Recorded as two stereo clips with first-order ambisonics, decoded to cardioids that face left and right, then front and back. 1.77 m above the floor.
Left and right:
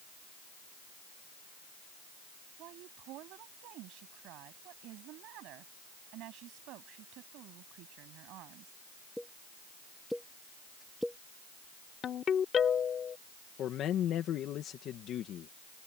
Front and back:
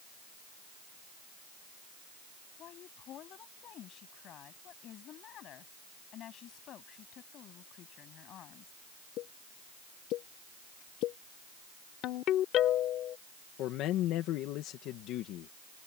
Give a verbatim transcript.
"Why, you poor little thing!" she cried. "What is the matter?" And as she spoke, she took the little creature in her arms. For men never elicited duty,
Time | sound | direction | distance
2.6 | a woman speaking | 50° right | ?
9.2 | a pop | straight ahead | ?
12.0 | a ringtone | 30° left | ?
13.6 | a man speaking | 40° left | ?